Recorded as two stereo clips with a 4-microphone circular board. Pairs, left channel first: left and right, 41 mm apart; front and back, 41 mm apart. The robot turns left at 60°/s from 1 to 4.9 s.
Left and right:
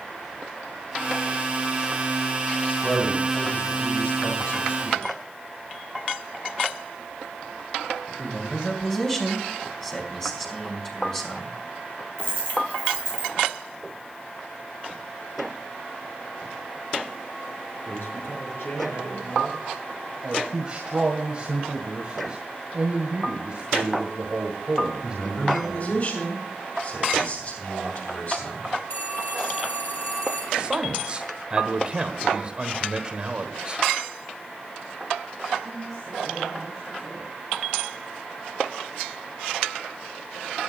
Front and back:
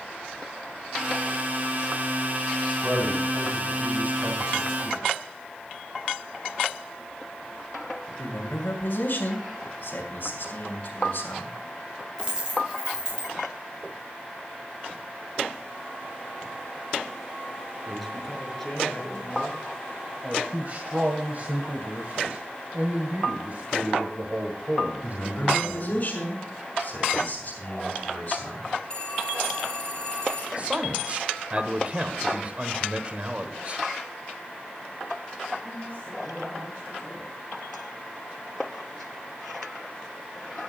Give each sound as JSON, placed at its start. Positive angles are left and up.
{"t": 2.7, "sound": "a man speaking", "azimuth_deg": -140, "distance_m": 3.5}
{"t": 8.2, "sound": "a man speaking", "azimuth_deg": 20, "distance_m": 2.5}
{"t": 12.2, "sound": "a dropped coin", "azimuth_deg": 105, "distance_m": 5.5}
{"t": 17.9, "sound": "a man speaking", "azimuth_deg": 85, "distance_m": 5.0}
{"t": 20.2, "sound": "a man speaking", "azimuth_deg": -150, "distance_m": 1.6}
{"t": 25.0, "sound": "a man speaking", "azimuth_deg": 50, "distance_m": 6.0}
{"t": 28.9, "sound": "a phone ringing", "azimuth_deg": 65, "distance_m": 8.0}
{"t": 30.6, "sound": "a man speaking", "azimuth_deg": -140, "distance_m": 1.2}
{"t": 35.6, "sound": "a man speaking", "azimuth_deg": -175, "distance_m": 3.5}